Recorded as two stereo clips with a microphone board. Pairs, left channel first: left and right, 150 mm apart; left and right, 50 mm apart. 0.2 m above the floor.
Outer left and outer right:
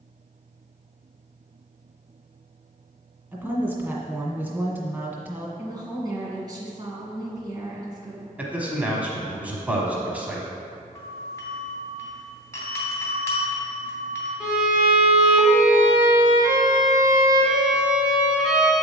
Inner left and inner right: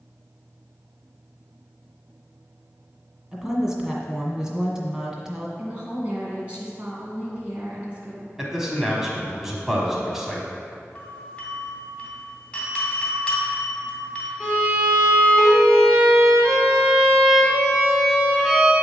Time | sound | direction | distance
3.3 | a woman speaking | 15° right (ahead or behind) | 1.7 m
5.6 | a woman speaking | 30° right (ahead or behind) | 2 m
8.4 | a man speaking | 10° right (ahead or behind) | 1.1 m
10.9 | a doorbell | 20° left (ahead or behind) | 2 m
14.4 | a violin | 5° right (ahead or behind) | 1.5 m